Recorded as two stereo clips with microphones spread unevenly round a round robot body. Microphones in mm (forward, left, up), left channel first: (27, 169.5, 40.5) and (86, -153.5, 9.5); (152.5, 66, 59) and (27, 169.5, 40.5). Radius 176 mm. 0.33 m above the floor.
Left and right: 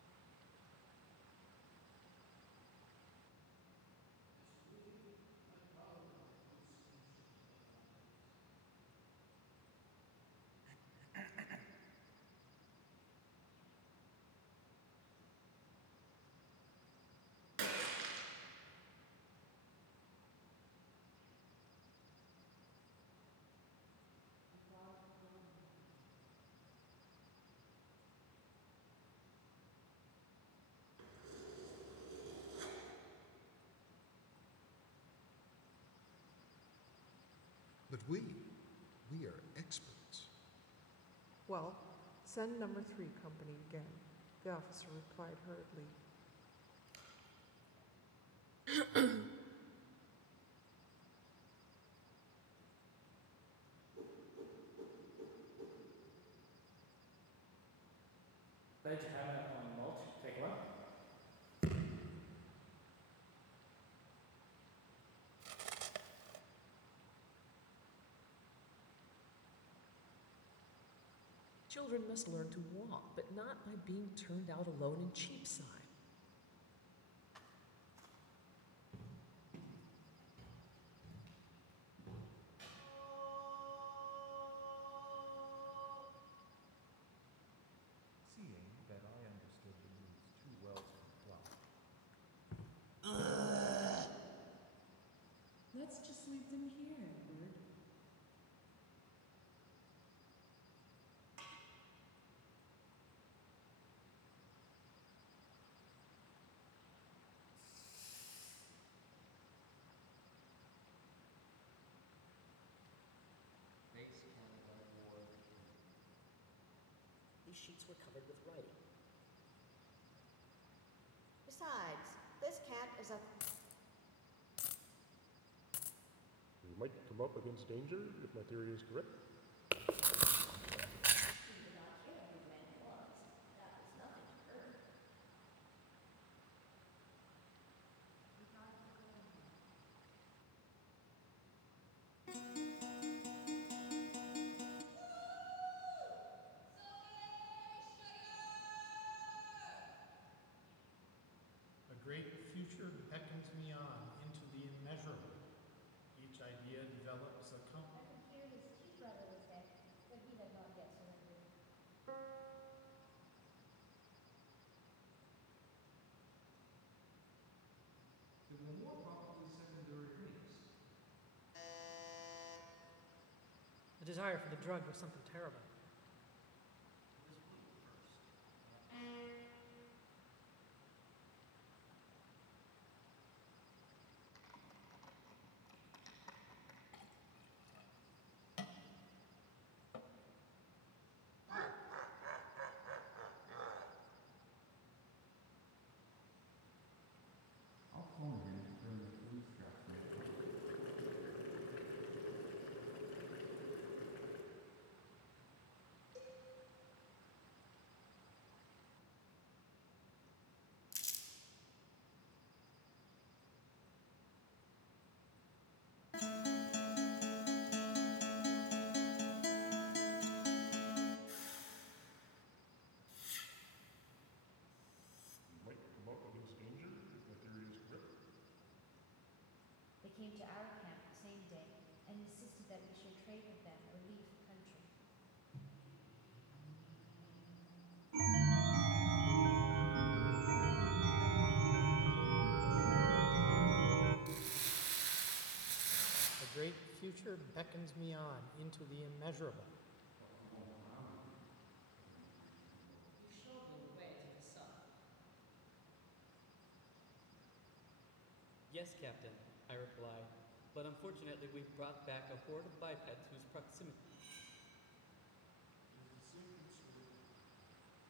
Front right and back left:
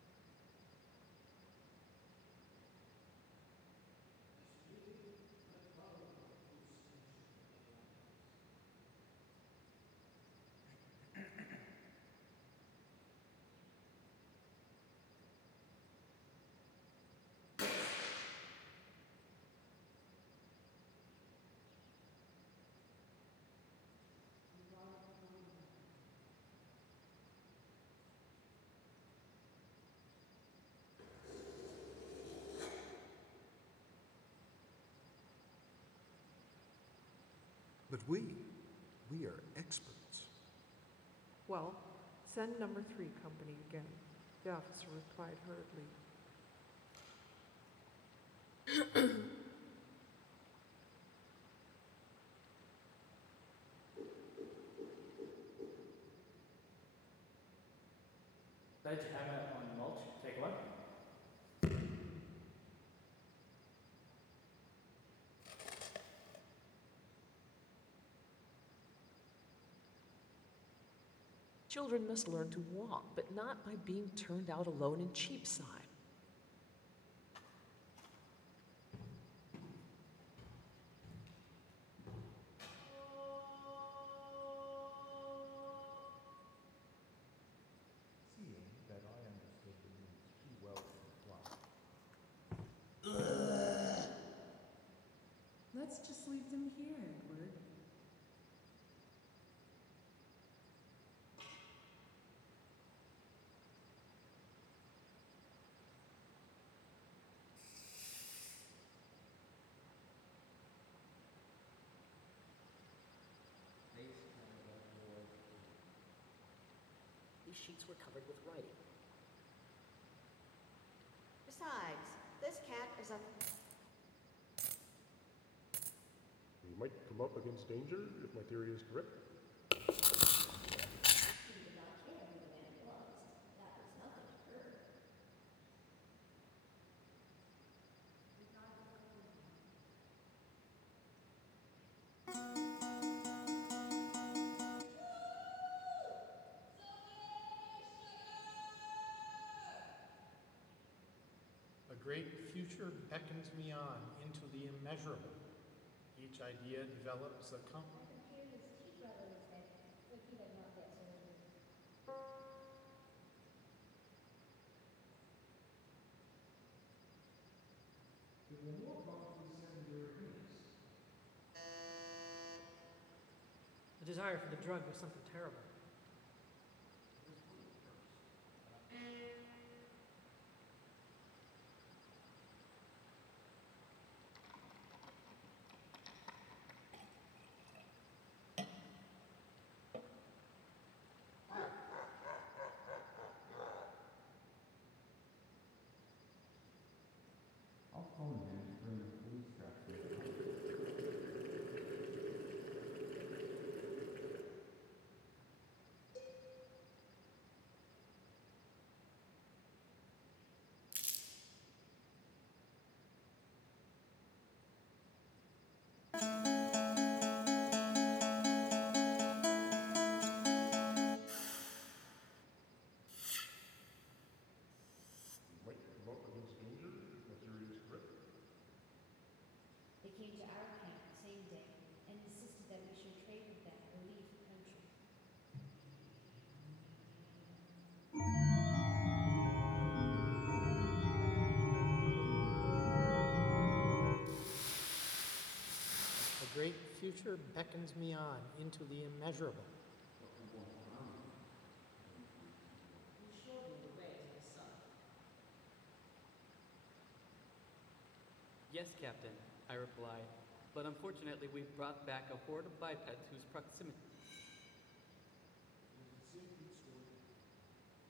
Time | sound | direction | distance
4.3 | a man speaking | 60° right | 10 m
10.7 | throat clearing | 85° right | 1.4 m
17.6 | a splash | 80° right | 5 m
24.5 | a woman speaking | 140° right | 8 m
31.0 | keys jangling | 50° right | 3.5 m
37.9 | a man speaking | 105° left | 0.9 m
41.5 | a woman speaking | straight behind | 0.9 m
46.9 | a splash | 105° right | 4.5 m
48.7 | throat clearing | 30° right | 0.5 m
53.9 | a whoosh | 140° right | 6 m
58.9 | hammering | 15° right | 5 m
65.4 | cutlery clinking | 75° right | 0.9 m
71.7 | a woman speaking | 50° left | 1.1 m
77.3 | footsteps | 10° left | 4 m
82.8 | singing | 115° right | 3 m
88.2 | a man speaking | 115° right | 1.1 m
90.8 | footsteps | 25° left | 0.7 m
93.0 | a scream | 55° right | 1.9 m
95.7 | a woman speaking | 30° left | 4.5 m
101.4 | a snare drum | 115° right | 4.5 m
107.6 | a hiss | 45° left | 3 m
113.9 | a man speaking | 90° right | 2.5 m
117.5 | a man speaking | 45° left | 1.6 m
121.5 | a woman speaking | 140° right | 1.5 m
123.4 | a dropped coin | 155° left | 0.5 m
126.6 | a man speaking | 75° right | 0.9 m
129.7 | chewing | 10° right | 0.7 m
131.4 | a woman speaking | 140° right | 7.5 m
138.4 | a woman speaking | 155° left | 5 m
142.3 | a guitar | 30° left | 1.7 m
144.9 | a shout | 110° right | 6.5 m
151.9 | a man speaking | 50° left | 2 m
157.9 | a woman speaking | 155° right | 2.5 m
162.1 | a piano | 120° right | 0.9 m
168.5 | a man speaking | 85° right | 3 m
171.5 | a buzzer | 160° left | 1.5 m
174.0 | a man speaking | 155° right | 1.0 m
177.2 | a man speaking | 130° right | 3 m
178.9 | a violin | 140° left | 1.5 m
184.3 | typing on a keyboard | 20° left | 3 m
186.9 | a clink | 115° left | 1.3 m
191.5 | laughter | 90° right | 1.2 m
197.9 | a man speaking | 135° right | 2 m
199.9 | boiling | 120° left | 3 m
206.2 | a cowbell | 10° right | 8 m
210.9 | crumpling | straight behind | 1.5 m
216.1 | a guitar | 40° left | 1.5 m
221.3 | a whoosh | 45° left | 1.7 m
225.5 | a man speaking | 140° right | 2 m
230.0 | a woman speaking | straight behind | 1.7 m
235.5 | a microwave | 175° left | 1.9 m
238.1 | a chime | 110° right | 0.9 m
244.3 | crumpling | 90° right | 3.5 m
246.4 | a man speaking | 20° left | 1.0 m
250.2 | a man speaking | 105° right | 7.5 m
253.2 | a man speaking | 70° right | 5.5 m
258.7 | a man speaking | 45° left | 1.5 m
264.0 | cutlery clinking | 80° right | 4.5 m
265.9 | a man speaking | 125° right | 5 m